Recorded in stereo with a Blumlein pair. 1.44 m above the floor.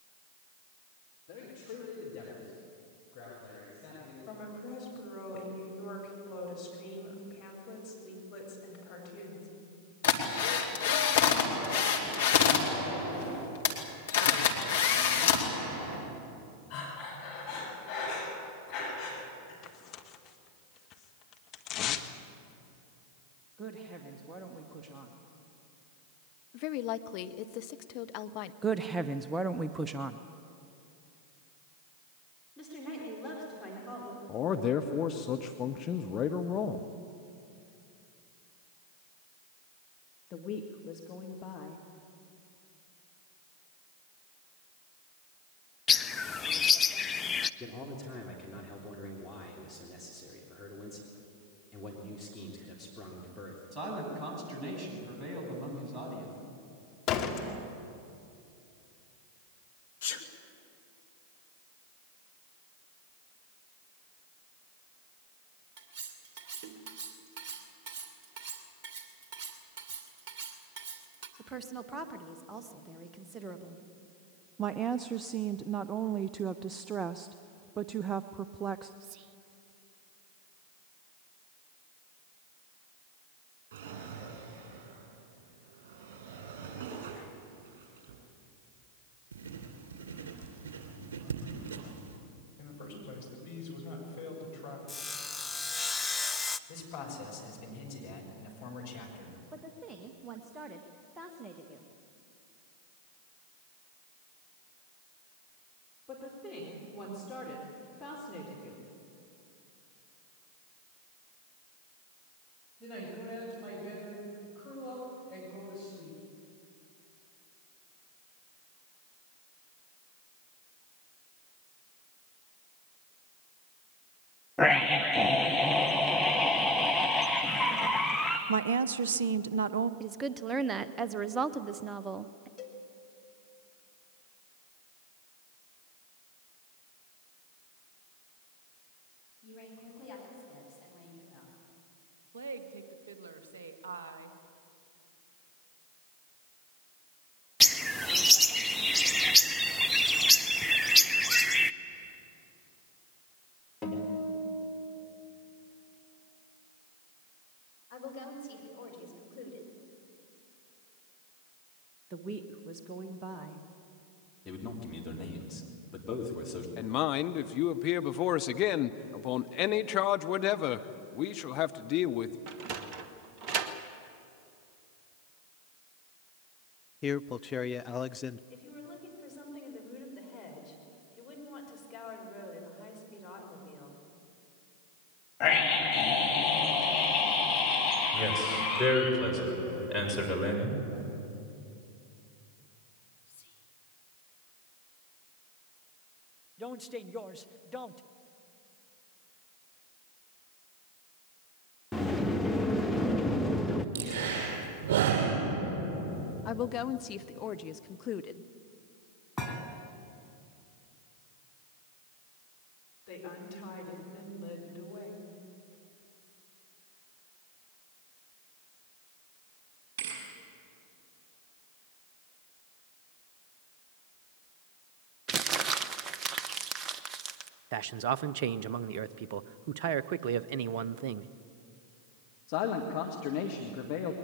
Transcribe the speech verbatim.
Then we truly endeavored, growled Larry, sadly. From a press bureau in New York flowed a stream of pamphlets, leaflets, and cartoons. Good heavens, why don't we push on? Very likely, it's the six-toed albino. Good heavens, why don't we push on? Mister Knightley loves to find fault. Are therefore such functions right or wrong? The week was going by. Yet all the time I cannot help wondering why it was so necessary for her to win something, and what new schemes could have sprung into birth. Silent consternation prevailed among his audience. The personal property is also very considerable. My answer seemed not only to have distressed, but to have perplexed. See. This process has been hinted at in a former chapter. But the thing, once started, fascinated you. But the thing, once started, fascinated you. Then I grabbed my bed, curl up, and go to sleep. My answer seemed not only... It is good to learn that, as a result of this novel... He ran quickly up the steps and rang the bell. Plague take the fiddler, say I. I will go and see if the orgy is concluded. The week was going by. They would not give me their names, but both were so... And mind, if you appear before us again, upon any charge whatever, we shall have to deal with... Here, Pulcheria Alexander. If you were looking for something at the root of the hedge, you wouldn't want to scour the road in a high-speed automobile. Yes, very pleasant, answered Elena. Don't stain yours, don't. I will go and see if the orgy is concluded. They untied it and led it away. Fashions often change among the Earth people, who tire quickly of any one thing. Silent consternation prevailed.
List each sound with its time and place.
1.3 s a man speaking: 55° left, 3.5 m
4.3 s a woman speaking: 40° left, 8 m
10.0 s a drill: 60° left, 2.5 m
16.7 s breathing: 45° left, 8.5 m
19.6 s tearing paper: 35° left, 1.3 m
23.6 s a woman speaking: 15° right, 2 m
26.5 s a woman speaking: 45° left, 0.8 m
28.6 s a woman speaking: 10° right, 0.7 m
32.6 s a woman speaking: straight ahead, 4.5 m
34.3 s a man speaking: 30° left, 0.9 m
40.3 s a woman speaking: 35° left, 1.5 m
45.9 s a bird: 20° left, 0.6 m
47.6 s a man speaking: 5° left, 3 m
53.7 s a man speaking: 10° right, 8.5 m
57.1 s a door slam: 35° left, 2 m
60.0 s a sneeze: 60° left, 2 m
65.8 s cutlery clinking: 40° right, 2.5 m
71.4 s a woman speaking: 15° right, 1.8 m
74.6 s a woman speaking: 20° right, 0.6 m
79.0 s whispering: 40° right, 0.5 m
83.7 s a drawer: 50° right, 6 m
89.3 s writing: 65° right, 3 m
92.6 s a man speaking: 60° left, 7 m
94.9 s sawing: 10° left, 0.8 m
96.7 s a man speaking: 50° left, 6 m
99.5 s a woman speaking: 15° right, 1.5 m
106.1 s a woman speaking: 10° left, 4.5 m
112.8 s a woman speaking: 10° left, 7 m
124.6 s a scream: 5° left, 1.1 m
128.5 s a woman speaking: 65° right, 0.7 m
130.0 s a woman speaking: 20° right, 0.8 m
132.6 s a cowbell: 25° left, 2.5 m
139.4 s a woman speaking: 30° left, 9.5 m
142.3 s a woman speaking: 65° right, 1.7 m
147.6 s a bird: straight ahead, 0.5 m
153.8 s a guitar: 5° left, 5 m
157.9 s a woman speaking: 65° left, 5 m
162.1 s a woman speaking: 30° right, 1.6 m
164.4 s a man speaking: 20° left, 4 m
166.8 s a man speaking: 40° left, 0.8 m
172.5 s a sliding door: 35° right, 1.4 m
177.0 s a man speaking: 20° left, 0.5 m
178.5 s a woman speaking: 25° left, 5.5 m
185.4 s a scream: 40° left, 8.5 m
188.1 s a man speaking: straight ahead, 7 m
193.3 s whispering: 65° left, 1.7 m
196.6 s a man speaking: 5° left, 1.1 m
201.9 s a sliding door: 5° left, 1.2 m
203.9 s breathing: 60° right, 6 m
206.4 s a woman speaking: 30° left, 0.7 m
209.4 s a thud: straight ahead, 3.5 m
213.1 s a woman speaking: 50° left, 5 m
220.0 s a thud: 50° right, 5 m
225.3 s crumpling: 25° right, 0.9 m
227.7 s a man speaking: 50° right, 0.7 m
232.5 s a man speaking: 45° left, 1.4 m